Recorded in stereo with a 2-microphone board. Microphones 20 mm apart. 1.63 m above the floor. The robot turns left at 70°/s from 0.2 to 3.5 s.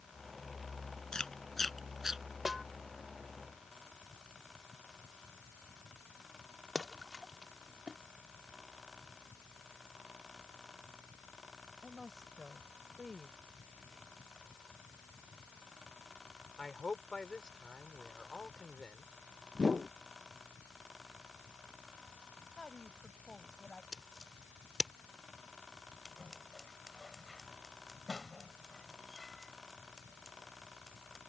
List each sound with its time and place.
1.1 s chewing: 40° left (ahead or behind); by 2.2 s 30° right (ahead or behind)
2.5 s a snare drum: 10° right (ahead or behind); by 2.6 s 5° right (ahead or behind)
6.8 s a splash: 15° right (ahead or behind)
11.8 s a woman speaking: 20° left (ahead or behind)
16.6 s a man speaking: 40° left (ahead or behind)
19.6 s a whoosh: 45° left (ahead or behind)
22.6 s a woman speaking: 40° left (ahead or behind)
23.9 s scissors: 5° right (ahead or behind)
26.1 s scissors: 15° left (ahead or behind)